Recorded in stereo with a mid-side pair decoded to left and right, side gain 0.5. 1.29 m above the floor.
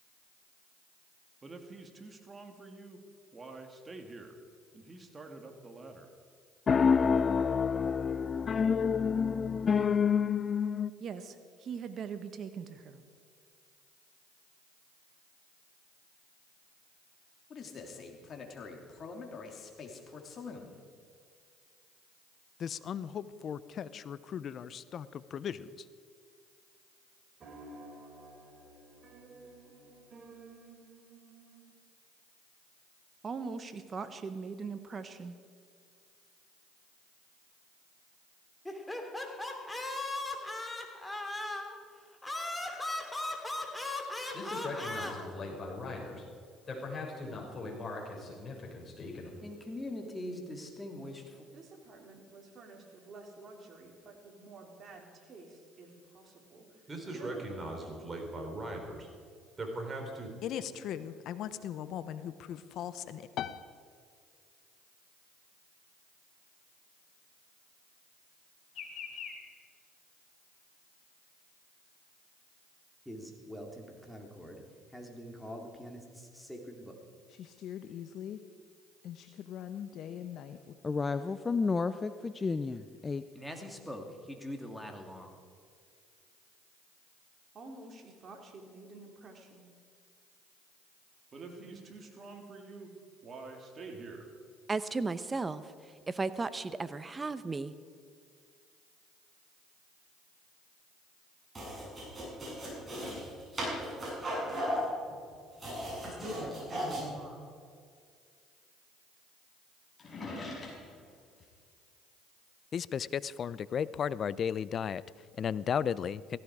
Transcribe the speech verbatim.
But if he's too strong for you, why, stay here. And he started up the ladder. Yes, he had better be taken to her. What is this, a planetary parliament or a spaceport saloon? This unhoped-for catch recruited our stock of provisions. Almost she thought she had made an impression. This is recognized of late by writers, that perhaps do not fully mark its significance, Deacon. In communities distinguished for... This apartment was furnished with less luxury, but with more bad taste, if possible. This is recognized of late by writers, that perhaps do... It is true. I once knew a woman who proved false and... It His well-tempered clavichord has been called the pianist's sacred book. She steered easily, and she could run day and night. Arrival from Norfolk, Virginia. Eight. And as he spoke, he drew the lad along. Almost she thought she had made an impression. But if he's too strong for you, why, stay here. As to myself, if I thought she'd ever have me... These biscuits formed a great part of our daily diet, and undoubtedly...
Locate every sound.
1.4 s a man speaking: 25° right, 2.5 m
6.7 s a piano: 40° left, 0.5 m
11.0 s a woman speaking: 50° right, 1.5 m
17.5 s a man speaking: 45° left, 3 m
22.6 s a man speaking: 50° left, 0.7 m
27.4 s a piano: 40° right, 4 m
33.2 s a woman speaking: 35° right, 1.4 m
38.6 s laughter: 10° left, 3.5 m
44.3 s a man speaking: 35° left, 6 m
49.4 s a man speaking: 20° left, 3 m
51.5 s a woman speaking: 45° right, 4 m
56.9 s a man speaking: 25° right, 4 m
60.4 s a woman speaking: 65° left, 0.9 m
63.4 s a piano: 65° left, 0.7 m
68.8 s a bird: 55° left, 4 m
73.0 s a man speaking: straight ahead, 3 m
77.3 s a woman speaking: 65° left, 0.8 m
80.8 s a woman speaking: 25° left, 0.6 m
83.3 s a man speaking: 5° left, 3 m
87.5 s a woman speaking: 40° right, 3 m
91.3 s a man speaking: 40° right, 3.5 m
94.7 s a woman speaking: 25° right, 0.9 m
101.5 s chopping: 25° right, 8 m
106.0 s a woman speaking: 25° right, 6.5 m
110.0 s a drawer: 35° left, 5.5 m
112.7 s a man speaking: 45° left, 0.5 m